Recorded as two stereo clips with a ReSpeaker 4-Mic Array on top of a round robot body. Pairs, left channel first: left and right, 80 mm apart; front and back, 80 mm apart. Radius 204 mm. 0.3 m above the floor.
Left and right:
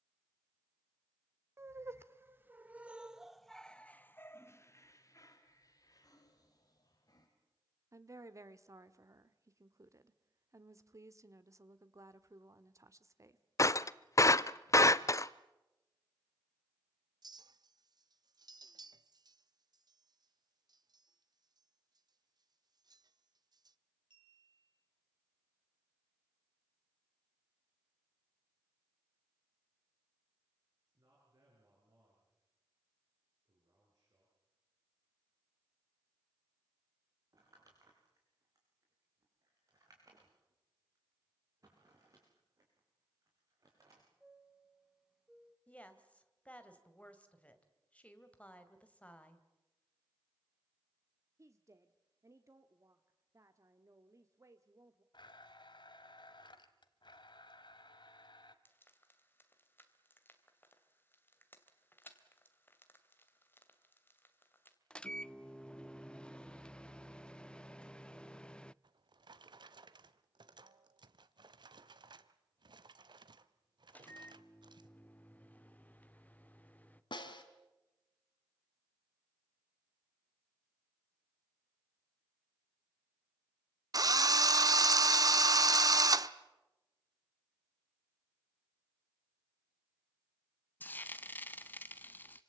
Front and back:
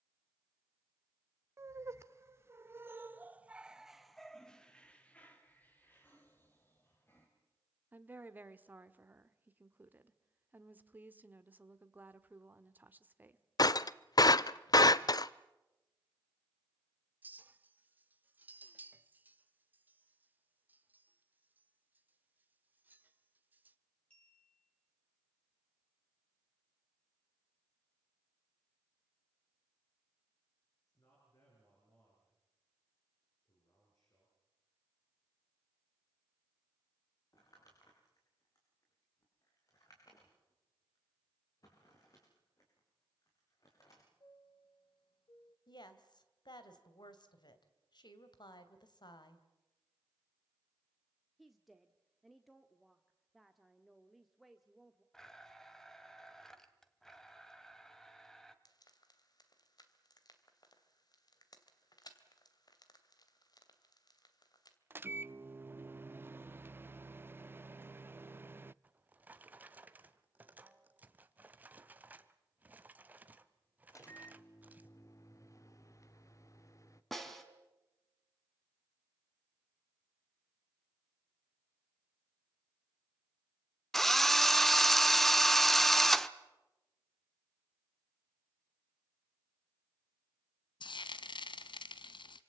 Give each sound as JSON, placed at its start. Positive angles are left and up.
{"t": 1.6, "sound": "laughter", "azimuth_deg": -135, "distance_m": 2.5}
{"t": 7.9, "sound": "a woman speaking", "azimuth_deg": -120, "distance_m": 1.6}
{"t": 13.6, "sound": "breaking glass", "azimuth_deg": 40, "distance_m": 0.5}
{"t": 17.2, "sound": "a clink", "azimuth_deg": -115, "distance_m": 1.0}
{"t": 24.1, "sound": "a clink", "azimuth_deg": -75, "distance_m": 7.0}
{"t": 30.9, "sound": "a man speaking", "azimuth_deg": -45, "distance_m": 9.5}
{"t": 37.3, "sound": "crumpling", "azimuth_deg": -45, "distance_m": 8.0}
{"t": 44.2, "sound": "a chime", "azimuth_deg": -10, "distance_m": 1.0}
{"t": 45.7, "sound": "a woman speaking", "azimuth_deg": 20, "distance_m": 3.0}
{"t": 51.4, "sound": "a woman speaking", "azimuth_deg": -90, "distance_m": 1.7}
{"t": 55.1, "sound": "a blender", "azimuth_deg": 85, "distance_m": 1.7}
{"t": 58.6, "sound": "frying", "azimuth_deg": 30, "distance_m": 2.5}
{"t": 64.9, "sound": "a microwave", "azimuth_deg": 155, "distance_m": 0.7}
{"t": 68.8, "sound": "a drawer", "azimuth_deg": -110, "distance_m": 1.0}
{"t": 73.9, "sound": "a microwave", "azimuth_deg": 30, "distance_m": 1.3}
{"t": 77.1, "sound": "a snare drum", "azimuth_deg": 90, "distance_m": 2.5}
{"t": 83.9, "sound": "a drill", "azimuth_deg": -85, "distance_m": 1.2}
{"t": 90.8, "sound": "frying", "azimuth_deg": 25, "distance_m": 0.6}